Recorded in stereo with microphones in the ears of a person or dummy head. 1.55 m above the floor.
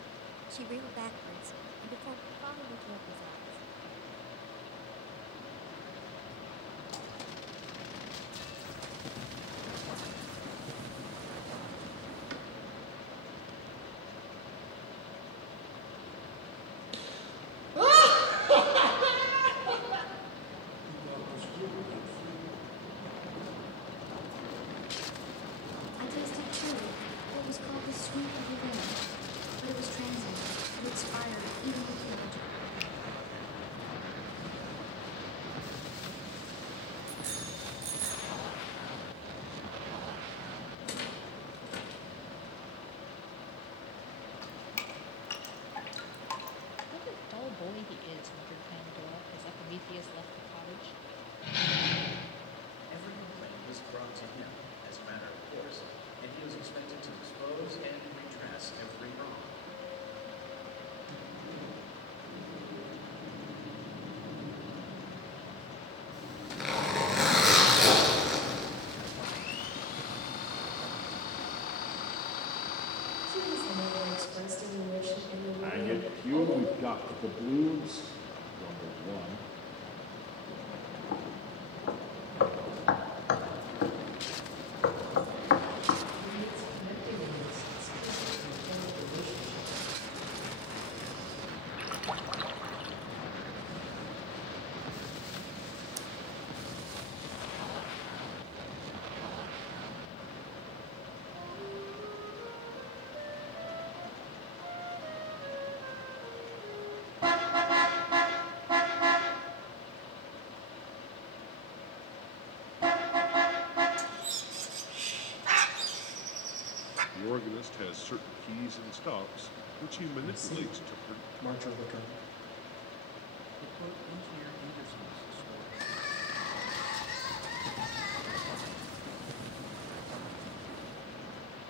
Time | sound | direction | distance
0.5 | a woman speaking | 50° right (ahead or behind) | 0.6 m
2.3 | a woman speaking | 35° right (ahead or behind) | 1.2 m
6.9 | a pop | 80° left | 5.5 m
12.3 | a cupboard door | 65° right (ahead or behind) | 1.9 m
16.9 | laughter | 30° right (ahead or behind) | 3 m
20.9 | a woman speaking | 45° right (ahead or behind) | 7 m
26.0 | a woman speaking | 80° left | 3.5 m
32.8 | a finger snap | 40° left (ahead or behind) | 1.4 m
37.1 | a bicycle bell | 80° right | 8.5 m
40.8 | a rattle | 55° left (ahead or behind) | 2.5 m
44.4 | dripping | 10° left (ahead or behind) | 3 m
46.9 | a woman speaking | 30° left (ahead or behind) | 1.4 m
51.4 | a door slam | 65° left (ahead or behind) | 6.5 m
52.9 | a man speaking | 85° left | 5.5 m
59.7 | a guitar | 55° right (ahead or behind) | 4 m
61.1 | a sliding door | 85° right | 6 m
66.1 | a zipper | 5° right (ahead or behind) | 8 m
69.2 | a blender | 50° left (ahead or behind) | 0.9 m
73.3 | a woman speaking | 40° right (ahead or behind) | 5 m
75.6 | a man speaking | 10° right (ahead or behind) | 2.5 m
81.1 | knocking | 65° left (ahead or behind) | 2 m
86.2 | a man speaking | 65° right (ahead or behind) | 9 m
91.8 | a splash | 10° right (ahead or behind) | 0.8 m
96.0 | scissors | 15° right (ahead or behind) | 0.6 m
101.3 | a flute | 35° right (ahead or behind) | 2.5 m
107.2 | a car horn | 25° right (ahead or behind) | 4.5 m
114.0 | a bird | 40° right (ahead or behind) | 1.0 m
117.2 | a man speaking | 35° left (ahead or behind) | 0.9 m
120.2 | a man speaking | 65° left (ahead or behind) | 3 m
123.6 | a man speaking | 55° right (ahead or behind) | 1.5 m
125.7 | crying | 50° left (ahead or behind) | 4 m